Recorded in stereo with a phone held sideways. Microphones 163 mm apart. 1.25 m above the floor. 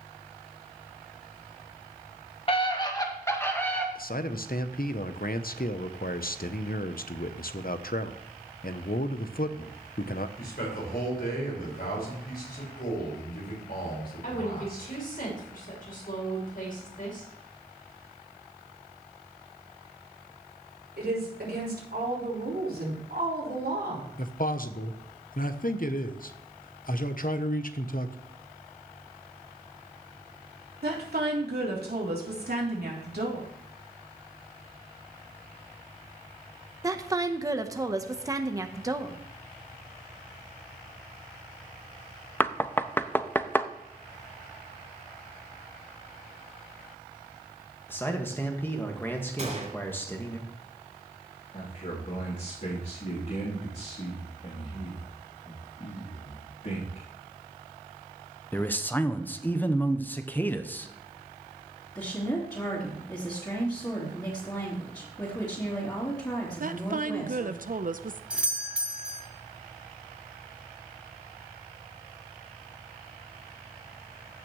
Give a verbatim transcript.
The sight of a stampede on a grand scale requires steady nerves to witness without tremor, and woe to the footman who cannot... He spent the whole day and the thousand pieces of gold in giving alms. I wouldn't give two cents for such a slow old place as this. It is against all the rules and all the law. If possible, and I think it is, I shall try to reach Kentucky. That fine girl of Tolla's was standing at the door. That fine girl of Tolla's was standing at the door. The sight of a stampede on a grand scale requires steady nerve. After a blind space, he again could see and hear and think. There is silence even among the cicadas. The Chinook jargon is a strange sort of mixed language with which nearly all the tribes of the Northwest... That fine girl of Tolla's was...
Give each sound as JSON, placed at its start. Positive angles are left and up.
{"t": 2.5, "sound": "a scream", "side_deg": 35, "distance_m": 1.4}
{"t": 4.0, "sound": "a man speaking", "side_deg": 65, "distance_m": 0.7}
{"t": 10.4, "sound": "a man speaking", "side_deg": 70, "distance_m": 5.0}
{"t": 14.2, "sound": "a woman speaking", "side_deg": 60, "distance_m": 5.0}
{"t": 21.0, "sound": "a woman speaking", "side_deg": -85, "distance_m": 5.0}
{"t": 24.2, "sound": "a man speaking", "side_deg": 60, "distance_m": 0.7}
{"t": 30.8, "sound": "a woman speaking", "side_deg": -80, "distance_m": 3.0}
{"t": 36.8, "sound": "a woman speaking", "side_deg": -20, "distance_m": 0.9}
{"t": 42.4, "sound": "knocking", "side_deg": 15, "distance_m": 0.5}
{"t": 47.9, "sound": "a man speaking", "side_deg": 15, "distance_m": 1.7}
{"t": 49.4, "sound": "a gunshot", "side_deg": -45, "distance_m": 2.5}
{"t": 51.5, "sound": "a man speaking", "side_deg": 55, "distance_m": 3.0}
{"t": 58.5, "sound": "a man speaking", "side_deg": 10, "distance_m": 0.7}
{"t": 62.0, "sound": "a woman speaking", "side_deg": 25, "distance_m": 3.0}
{"t": 66.6, "sound": "a woman speaking", "side_deg": -55, "distance_m": 0.6}
{"t": 68.3, "sound": "a doorbell", "side_deg": -5, "distance_m": 1.7}